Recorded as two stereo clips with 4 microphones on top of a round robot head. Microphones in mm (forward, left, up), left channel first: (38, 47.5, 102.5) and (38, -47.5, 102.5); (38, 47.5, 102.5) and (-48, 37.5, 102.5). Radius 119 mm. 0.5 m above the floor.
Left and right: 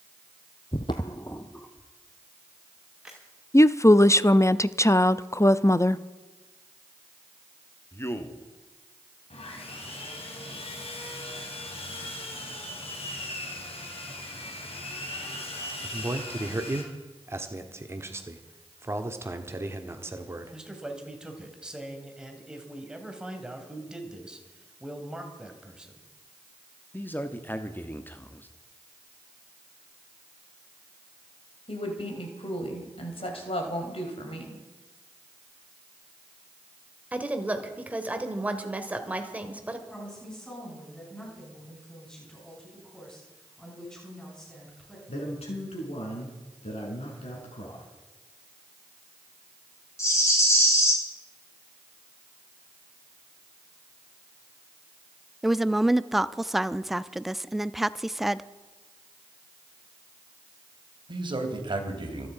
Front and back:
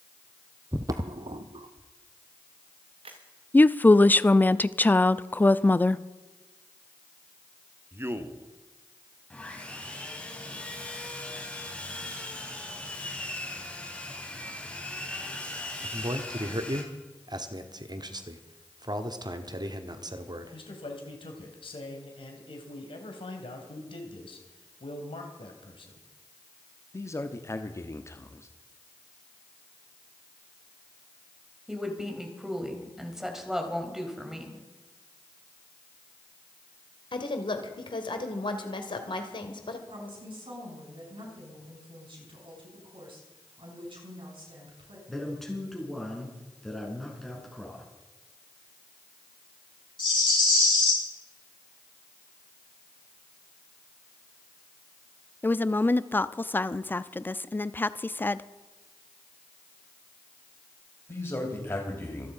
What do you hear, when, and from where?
0.7 s footsteps: 125° left, 0.7 m; by 3.2 s 170° right, 3 m
3.5 s a woman speaking: 60° left, 0.7 m
7.9 s a man speaking: 140° left, 1.5 m
9.3 s sawing: 85° left, 3.5 m
15.8 s a man speaking: 150° right, 1.5 m
20.5 s a man speaking: 10° right, 3 m
26.9 s a man speaking: 35° left, 1.2 m
31.7 s a woman speaking: 100° left, 3.5 m
37.1 s a woman speaking: 15° right, 2 m
39.9 s a woman speaking: 175° left, 7 m
45.1 s a man speaking: 95° left, 6 m
50.0 s a rattle: 30° left, 8 m
55.4 s a woman speaking: 5° right, 0.7 m
61.1 s a man speaking: 55° right, 3 m